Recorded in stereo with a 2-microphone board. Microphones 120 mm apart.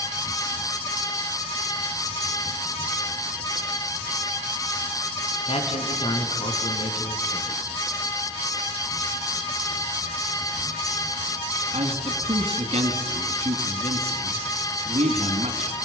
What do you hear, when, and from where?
5.5 s a man speaking: 55° left (ahead or behind), 3 m
11.7 s a man speaking: 65° right (ahead or behind), 2.5 m